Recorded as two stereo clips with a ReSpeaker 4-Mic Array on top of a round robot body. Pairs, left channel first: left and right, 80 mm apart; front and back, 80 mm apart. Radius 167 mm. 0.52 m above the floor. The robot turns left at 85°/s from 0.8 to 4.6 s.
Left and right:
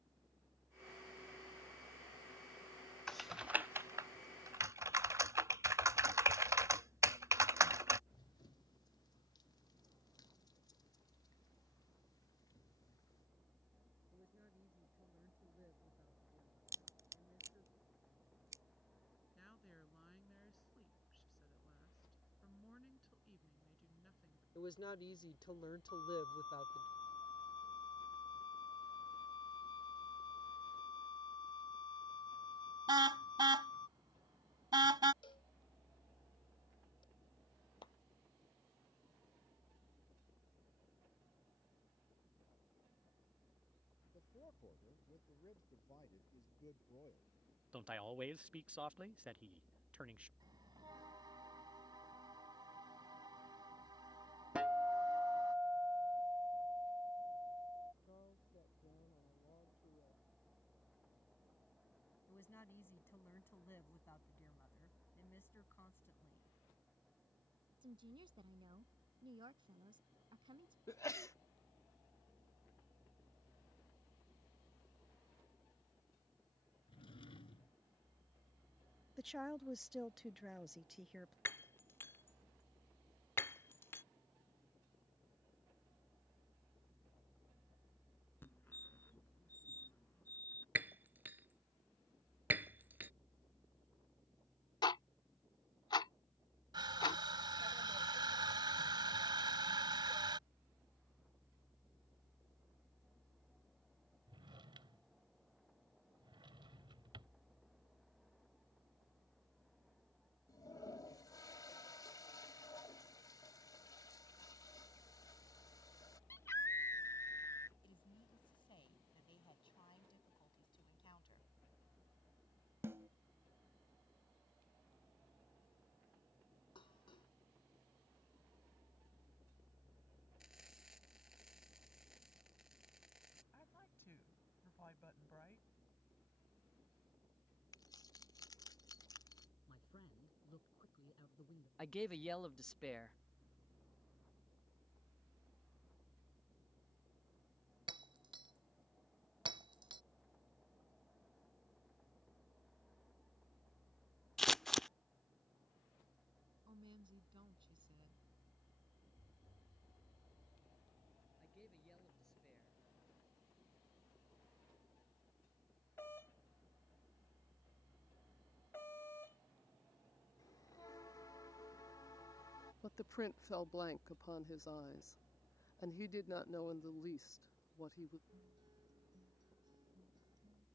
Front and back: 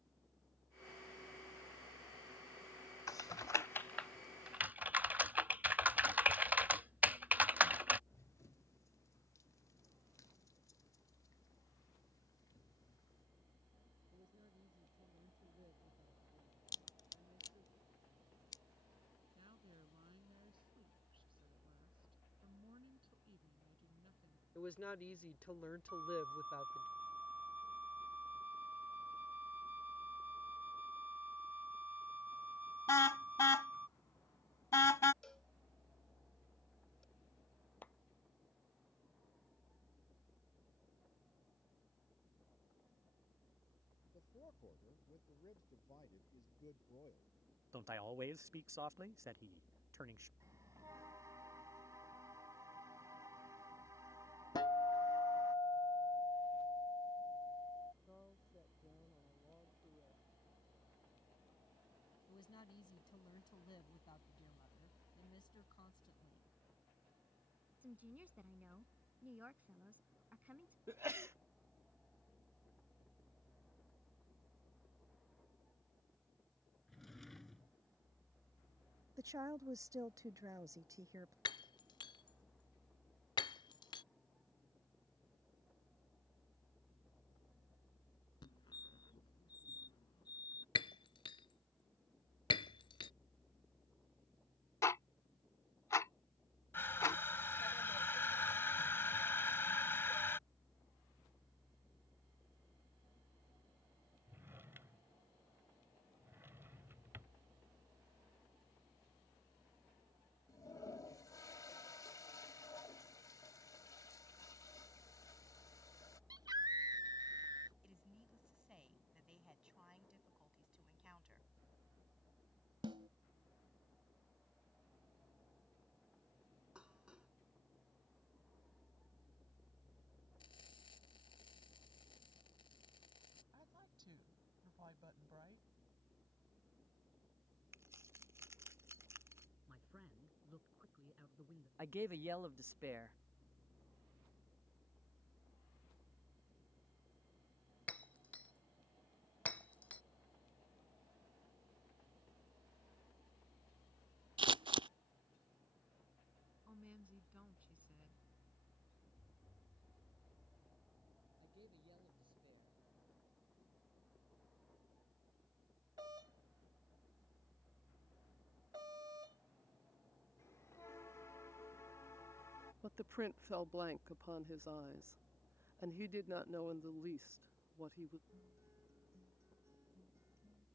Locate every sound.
3.1 s typing on a keyboard: 10° left; by 8.0 s 120° right
8.1 s running footsteps: 55° left; by 13.3 s 45° left
14.1 s a woman speaking: 155° right
16.7 s a crack: 40° right
19.4 s a woman speaking: 175° left
24.6 s a woman speaking: 75° left
25.9 s a flute: 115° left
32.9 s a car horn: 55° right
35.2 s a cowbell: 85° left
37.8 s a clap: 70° left
44.1 s a man speaking: 45° left
47.7 s a man speaking: 160° right
50.4 s a bell: 125° right
54.5 s a guitar: 15° right
58.0 s a woman speaking: 85° left
62.3 s a woman speaking: 25° left
67.8 s a woman speaking: 110° right
70.9 s a sneeze: 130° left
76.9 s a drawer: 90° left
79.2 s a woman speaking: 175° right
81.5 s breaking glass: 25° left
88.4 s a fire alarm: 25° left
90.8 s breaking glass: 25° right
94.8 s ticking: 55° left
96.7 s crushing: 65° right
104.3 s a drawer: 115° right
110.5 s a toilet flushing: 45° left
116.3 s a scream: 145° left
117.8 s a woman speaking: 100° left
122.8 s a snare drum: 155° right
126.8 s dishes clattering: 105° left
130.4 s frying: 10° right
133.5 s a woman speaking: 150° left
137.7 s keys jangling: 125° left
139.7 s a man speaking: 110° left
141.8 s a man speaking: 165° left
147.9 s breaking glass: 70° right
154.4 s scissors: 175° left
156.7 s a woman speaking: 105° right
159.2 s an explosion: 105° right
161.4 s a man speaking: 175° left
166.0 s a doorbell: 150° left
170.4 s a bell: 50° left
172.8 s a woman speaking: 130° left
178.3 s a guitar: 125° right